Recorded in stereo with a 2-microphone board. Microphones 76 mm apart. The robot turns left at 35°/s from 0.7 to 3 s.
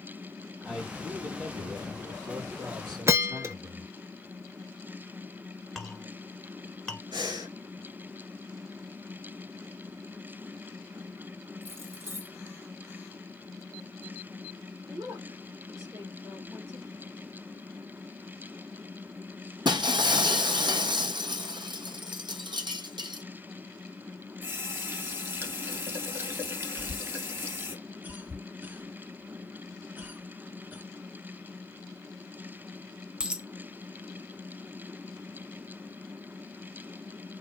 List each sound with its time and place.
0.6 s a man speaking: 10° left, 3 m; by 3.9 s 70° right, 3 m
3.1 s a bell: 40° right (ahead or behind), 0.6 m
5.8 s a clink: 5° left (ahead or behind), 1.3 m
7.1 s breathing: 75° right (ahead or behind), 2.5 m
11.6 s keys jangling: 35° right (ahead or behind), 1.1 m
14.9 s a woman speaking: 45° right (ahead or behind), 1.6 m
19.6 s breaking glass: 85° right, 0.6 m
24.4 s a running tap: 35° right (ahead or behind), 1.6 m
26.8 s a cough: 25° right (ahead or behind), 1.8 m
33.2 s a dropped coin: 15° right (ahead or behind), 0.7 m